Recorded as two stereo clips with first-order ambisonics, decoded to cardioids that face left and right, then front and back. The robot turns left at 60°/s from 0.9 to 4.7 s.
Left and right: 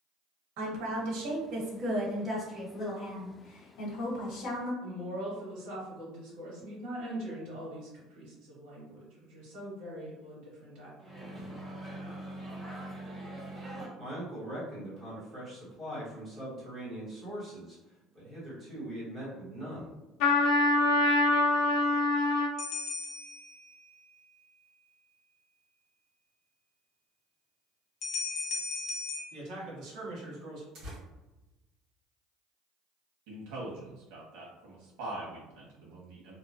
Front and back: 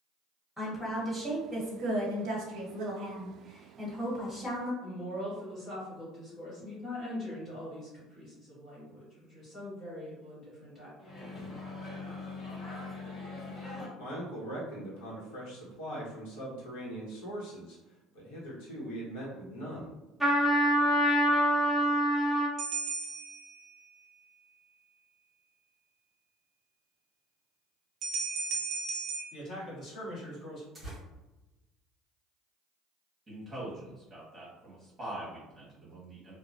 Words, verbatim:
I'm proud to shake this good, industrious little hand, and hope I shall not. A moral philosophical discourse need not enter into all these caprices of language, which are so variable in different times. My uncle reckoned upon a fresh supply from subterranean sources, but hitherto we had met with none. The attack of the skirmishers grows. Intelligence got that from a spy we planted among the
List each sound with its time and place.
0.6 s a woman speaking: 95° right, 1.3 m; by 4.7 s 40° left, 1.3 m
4.8 s a woman speaking: 65° right, 1.7 m
11.0 s a microwave: 35° right, 0.5 m
14.0 s a man speaking: 15° right, 1.0 m
20.2 s a trumpet: 85° left, 0.6 m
22.6 s a bell: 135° left, 0.6 m
29.3 s a man speaking: 55° right, 1.1 m
30.8 s tearing paper: 95° right, 1.5 m
33.3 s a man speaking: 100° right, 1.3 m